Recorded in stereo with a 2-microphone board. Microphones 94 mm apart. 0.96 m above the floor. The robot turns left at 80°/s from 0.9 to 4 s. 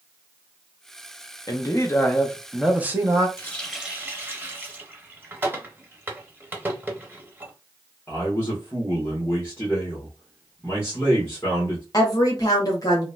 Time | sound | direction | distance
1.5 | a man speaking | 80° left | 0.7 m
3.4 | a running tap | 30° left (ahead or behind) | 0.7 m
8.1 | a man speaking | 25° left (ahead or behind) | 1.2 m
11.9 | a woman speaking | 40° left (ahead or behind) | 1.0 m